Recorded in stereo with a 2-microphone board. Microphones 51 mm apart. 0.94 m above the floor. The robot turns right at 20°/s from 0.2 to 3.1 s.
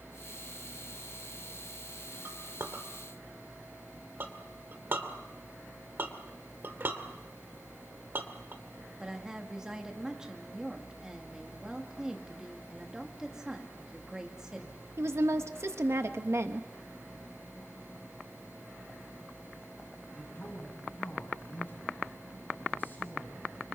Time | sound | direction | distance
2.2 | a clink | 65° right (ahead or behind) | 1.9 m
9.0 | a woman speaking | 15° right (ahead or behind) | 1.9 m
15.0 | a woman speaking | 65° right (ahead or behind) | 1.2 m
20.1 | a man speaking | 35° left (ahead or behind) | 8.5 m